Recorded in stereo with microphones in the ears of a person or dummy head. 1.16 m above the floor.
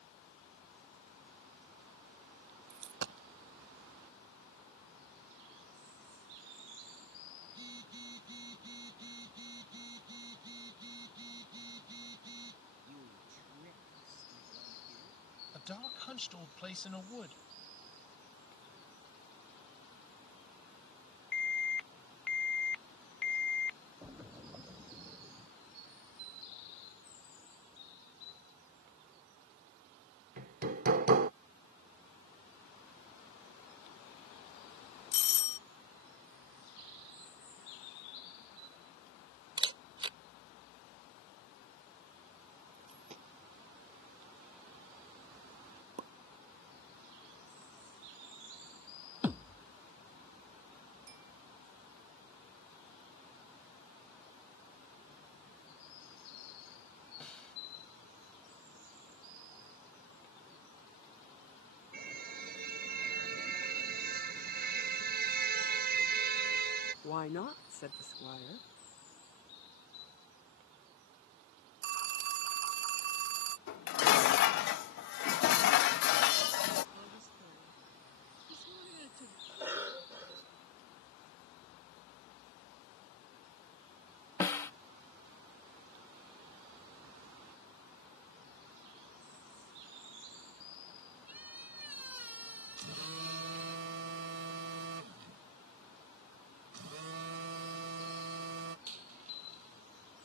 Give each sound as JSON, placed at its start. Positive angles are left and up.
{"t": 2.7, "sound": "a dropped coin", "side_deg": -65}
{"t": 7.5, "sound": "a phone buzzing", "side_deg": -25}
{"t": 12.7, "sound": "a man speaking", "side_deg": -50}
{"t": 15.5, "sound": "a man speaking", "side_deg": 0}
{"t": 21.3, "sound": "an alarm", "side_deg": 10}
{"t": 24.0, "sound": "a splash", "side_deg": -10}
{"t": 30.4, "sound": "hammering", "side_deg": -40}
{"t": 35.1, "sound": "a doorbell", "side_deg": 35}
{"t": 39.6, "sound": "a camera shutter", "side_deg": -20}
{"t": 42.7, "sound": "a dropped coin", "side_deg": -40}
{"t": 46.0, "sound": "a pop", "side_deg": -30}
{"t": 49.2, "sound": "a thud", "side_deg": -15}
{"t": 51.1, "sound": "a bell", "side_deg": -70}
{"t": 57.2, "sound": "a snare drum", "side_deg": 0}
{"t": 61.9, "sound": "a car horn", "side_deg": -55}
{"t": 67.0, "sound": "a woman speaking", "side_deg": 50}
{"t": 71.8, "sound": "a phone ringing", "side_deg": -55}
{"t": 73.7, "sound": "dishes clattering", "side_deg": 60}
{"t": 76.9, "sound": "a woman speaking", "side_deg": -50}
{"t": 79.5, "sound": "a cough", "side_deg": -15}
{"t": 84.4, "sound": "a snare drum", "side_deg": 20}
{"t": 91.3, "sound": "a squeak", "side_deg": -15}
{"t": 92.8, "sound": "a phone buzzing", "side_deg": -70}
{"t": 98.9, "sound": "a dropped coin", "side_deg": -45}